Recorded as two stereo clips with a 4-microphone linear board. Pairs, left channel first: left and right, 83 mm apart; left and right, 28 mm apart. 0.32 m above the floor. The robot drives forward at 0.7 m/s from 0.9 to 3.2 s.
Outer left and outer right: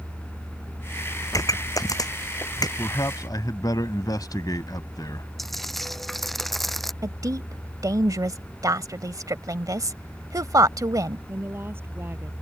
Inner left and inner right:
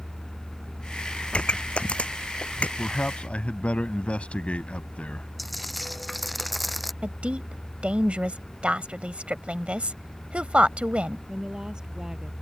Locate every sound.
1.3 s a pop: 45° left (ahead or behind); by 2.7 s 50° left (ahead or behind)
2.8 s a man speaking: 45° left (ahead or behind); by 5.3 s 50° left (ahead or behind)
5.4 s frying: centre (ahead or behind)
7.0 s a woman speaking: 45° right (ahead or behind)
11.3 s a woman speaking: 30° right (ahead or behind)